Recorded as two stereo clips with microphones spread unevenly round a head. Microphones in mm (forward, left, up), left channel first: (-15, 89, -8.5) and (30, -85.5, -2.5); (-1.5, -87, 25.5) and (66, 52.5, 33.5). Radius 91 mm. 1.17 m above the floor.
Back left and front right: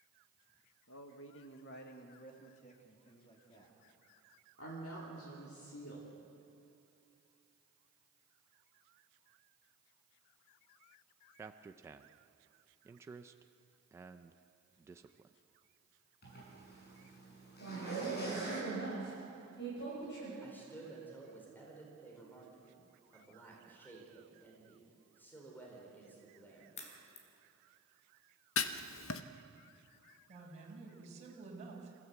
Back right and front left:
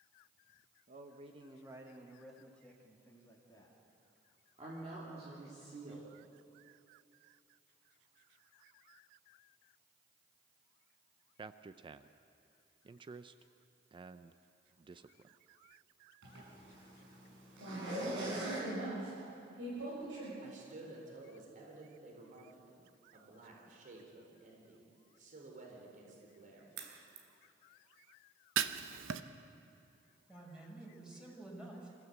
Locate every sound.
0.9 s a man speaking: 110° left, 1.6 m; by 3.8 s 175° left, 3.5 m
4.6 s a woman speaking: 125° left, 3 m
11.4 s a man speaking: straight ahead, 0.6 m
16.2 s a zipper: 65° left, 7.5 m
17.6 s a woman speaking: 75° left, 7 m
20.4 s a man speaking: 25° left, 4 m
26.8 s a crack: 50° left, 3 m
28.6 s writing: 85° left, 0.9 m
30.3 s a woman speaking: 20° right, 6 m